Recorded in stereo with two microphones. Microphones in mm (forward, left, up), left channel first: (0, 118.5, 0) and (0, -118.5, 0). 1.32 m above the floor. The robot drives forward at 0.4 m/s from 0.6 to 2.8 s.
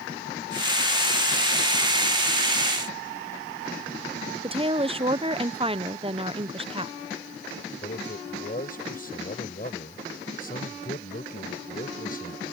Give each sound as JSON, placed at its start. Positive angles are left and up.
{"t": 4.4, "sound": "a woman speaking", "side_deg": -25}
{"t": 7.8, "sound": "a man speaking", "side_deg": 40}